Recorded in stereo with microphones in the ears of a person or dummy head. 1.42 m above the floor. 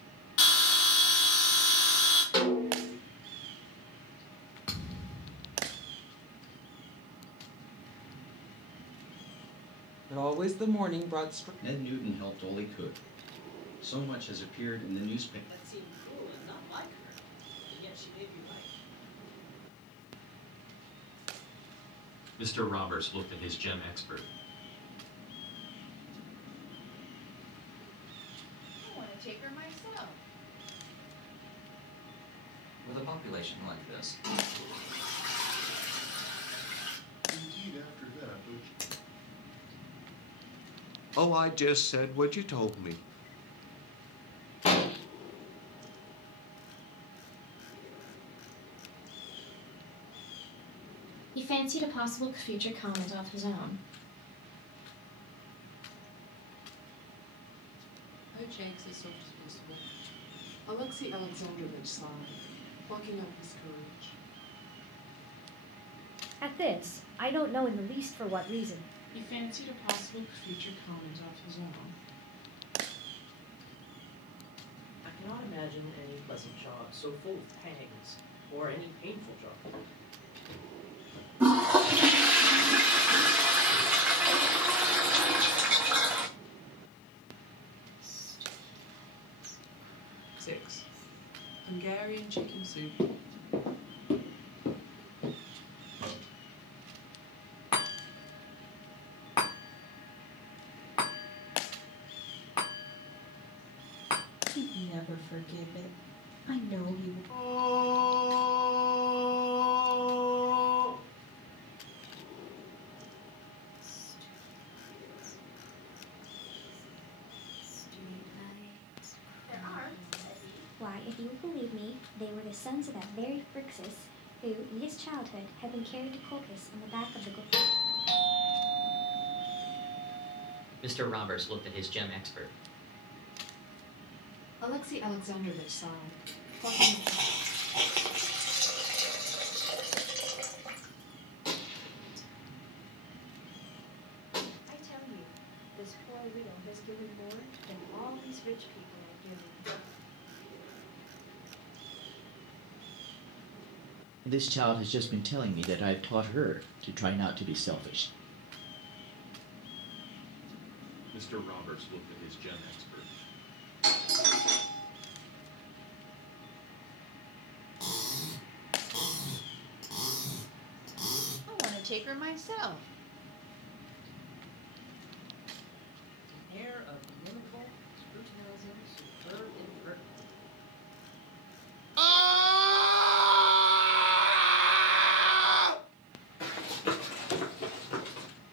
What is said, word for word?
But always the morning brought strength. Ned Newton helped all he could. So much has appeared in the newspaper. That seemed cruel and not like her, and yet she may be right. Mister Roberts looked at his gem expert. I want to take her myself. With a population like this. Indeed, after that, don't you? Oh, I just said what you told me. He fancied a possible future comment of his own. Perchance is so responsible. Alexei Alexandrovich sighed, plucking up his courage. At this, I don't know in the least for what reason. He fancied a possible future comment of his own. I cannot imagine any pleasant job so full of pangs, or any painful job. Six. Hungarian chicken soup. He'd never forgive it. I know he would. Oh. There are, said he. Why, if you will believe me, they were the sons of that very Phrixus, who, in his childhood, had been carried to Colchis on the back of the go- Mister Roberts looked at his gem expert. Alexei Alexandrovich sighed. I tell you, this poor widow has given more than all these rich people are giving. This child has just been telling me that I've taught her to try not to be selfish. Mister Roberts looked at his gem expert. Take her myself. An air of inimitable scrutinism, superb impertinence. Ah!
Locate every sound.
0.4 s a bell: 60° left (ahead or behind), 1.7 m
2.3 s a snare drum: 20° left (ahead or behind), 1.4 m
4.7 s a thud: 15° left (ahead or behind), 0.7 m
10.1 s a woman speaking: 5° right (ahead or behind), 0.7 m
11.6 s a man speaking: 35° left (ahead or behind), 1.7 m
15.5 s a man speaking: 80° left, 2.5 m
22.4 s a man speaking: 80° left, 2.5 m
28.8 s a woman speaking: 40° left (ahead or behind), 2 m
32.8 s a man speaking: 80° left, 2.5 m
34.2 s a toilet flushing: 65° left (ahead or behind), 2.5 m
37.3 s a man speaking: centre (ahead or behind), 1.6 m
38.8 s a finger snap: 25° left (ahead or behind), 0.7 m
41.2 s a man speaking: 80° left, 0.6 m
44.6 s an explosion: 30° left (ahead or behind), 0.7 m
51.4 s a woman speaking: 65° left (ahead or behind), 1.8 m
58.3 s a woman speaking: 65° left (ahead or behind), 2 m
60.6 s a woman speaking: 70° left (ahead or behind), 2 m
66.4 s a woman speaking: 15° right (ahead or behind), 0.9 m
69.1 s a woman speaking: 65° left (ahead or behind), 1.0 m
75.0 s a woman speaking: 35° left (ahead or behind), 1.7 m
79.6 s footsteps: 25° left (ahead or behind), 1.9 m; by 81.3 s 50° left (ahead or behind), 2.5 m
81.4 s a toilet flushing: 10° right (ahead or behind), 0.8 m
88.0 s whispering: 25° right (ahead or behind), 1.7 m
90.4 s a woman speaking: 80° left, 1.1 m
92.4 s footsteps: 5° right (ahead or behind), 1.8 m; by 95.3 s 50° left (ahead or behind), 2.5 m
96.0 s a crack: 40° right (ahead or behind), 0.7 m
97.7 s a chime: 25° left (ahead or behind), 1.5 m
104.5 s a woman speaking: 35° left (ahead or behind), 1.4 m
107.3 s singing: 20° left (ahead or behind), 0.6 m
113.8 s whispering: 45° left (ahead or behind), 0.7 m
119.5 s a woman speaking: 70° left (ahead or behind), 2.0 m
120.8 s a woman speaking: 5° right (ahead or behind), 1.0 m
127.5 s a doorbell: 25° left (ahead or behind), 1.2 m
130.8 s a man speaking: 5° right (ahead or behind), 1.7 m
134.6 s a woman speaking: 40° left (ahead or behind), 1.8 m
136.3 s a hiss: 15° right (ahead or behind), 1.2 m
141.4 s a gunshot: 20° left (ahead or behind), 1.4 m
144.7 s a woman speaking: 65° left (ahead or behind), 1.3 m
149.6 s a microwave: 50° left (ahead or behind), 1.3 m
154.2 s a man speaking: 70° right (ahead or behind), 0.5 m
161.1 s a man speaking: 80° left, 1.8 m
163.8 s a doorbell: 60° right (ahead or behind), 0.9 m
167.8 s cutlery clinking: 20° left (ahead or behind), 0.8 m
171.5 s a woman speaking: 20° right (ahead or behind), 0.8 m
176.3 s a man speaking: 75° left (ahead or behind), 2 m
182.0 s a scream: 70° right (ahead or behind), 0.6 m
186.4 s running footsteps: 20° left (ahead or behind), 1.7 m; by 188.3 s 55° left (ahead or behind), 2.5 m